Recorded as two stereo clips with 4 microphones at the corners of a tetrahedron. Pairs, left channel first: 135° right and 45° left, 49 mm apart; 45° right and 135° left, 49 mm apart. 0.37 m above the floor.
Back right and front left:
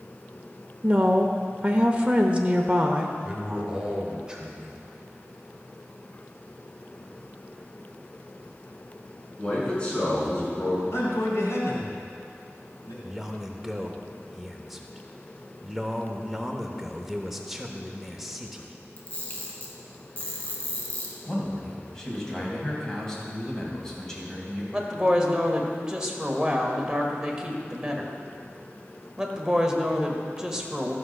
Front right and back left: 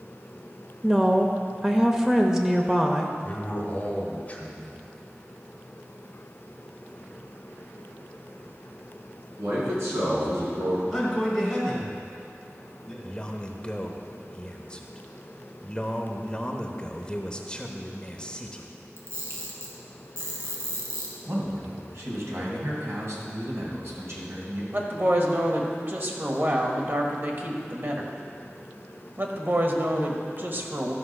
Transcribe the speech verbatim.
No, I have friends nearby. And we're all retreating. Life itself is a program. I'm going to heaven. Long ago, he answered. Long, long ago, there was trouble in their city. One morning, she was driving her cows through the meadows when she heard music. Let the boys know that just for a while, the darker they keep, the better. Let the boys know that just for a while,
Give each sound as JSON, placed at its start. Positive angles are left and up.
{"t": 0.8, "sound": "a woman speaking", "azimuth_deg": 75, "distance_m": 0.8}
{"t": 3.2, "sound": "a man speaking", "azimuth_deg": -15, "distance_m": 1.8}
{"t": 9.4, "sound": "a man speaking", "azimuth_deg": 155, "distance_m": 4.0}
{"t": 10.9, "sound": "a man speaking", "azimuth_deg": -140, "distance_m": 3.0}
{"t": 13.0, "sound": "a man speaking", "azimuth_deg": -30, "distance_m": 0.9}
{"t": 19.0, "sound": "a camera shutter", "azimuth_deg": 165, "distance_m": 2.0}
{"t": 21.3, "sound": "a man speaking", "azimuth_deg": 145, "distance_m": 2.5}
{"t": 24.7, "sound": "a woman speaking", "azimuth_deg": 115, "distance_m": 1.4}
{"t": 29.2, "sound": "a woman speaking", "azimuth_deg": 115, "distance_m": 1.2}